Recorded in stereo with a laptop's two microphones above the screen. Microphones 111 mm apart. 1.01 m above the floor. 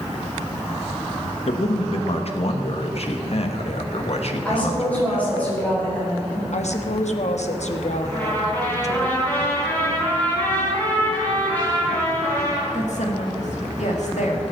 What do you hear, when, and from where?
1.5 s a man speaking: 55° left (ahead or behind), 1.4 m
4.5 s a woman speaking: 10° left (ahead or behind), 4.5 m
6.5 s a woman speaking: 70° left (ahead or behind), 1.3 m
8.1 s a trumpet: 15° left (ahead or behind), 4 m
12.7 s a woman speaking: 70° left (ahead or behind), 2 m